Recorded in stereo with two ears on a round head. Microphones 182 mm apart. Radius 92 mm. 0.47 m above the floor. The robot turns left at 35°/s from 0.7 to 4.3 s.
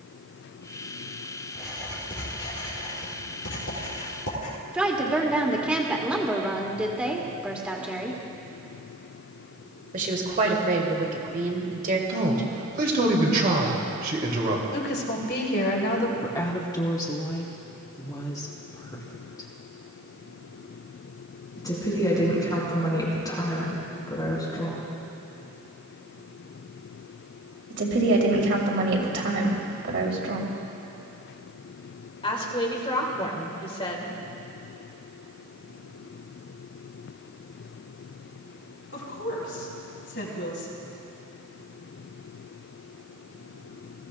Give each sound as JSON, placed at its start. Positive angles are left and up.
{"t": 1.6, "sound": "writing", "side_deg": -5, "distance_m": 3.5}
{"t": 4.7, "sound": "a woman speaking", "side_deg": -5, "distance_m": 1.3}
{"t": 9.9, "sound": "a woman speaking", "side_deg": -40, "distance_m": 1.9}
{"t": 12.1, "sound": "a man speaking", "side_deg": -45, "distance_m": 2.5}
{"t": 14.7, "sound": "a woman speaking", "side_deg": 50, "distance_m": 2.0}
{"t": 16.2, "sound": "a woman speaking", "side_deg": 20, "distance_m": 1.1}
{"t": 21.6, "sound": "a woman speaking", "side_deg": 20, "distance_m": 4.0}
{"t": 27.7, "sound": "a woman speaking", "side_deg": -60, "distance_m": 2.5}
{"t": 32.2, "sound": "a woman speaking", "side_deg": 25, "distance_m": 1.9}
{"t": 38.9, "sound": "a woman speaking", "side_deg": 65, "distance_m": 3.5}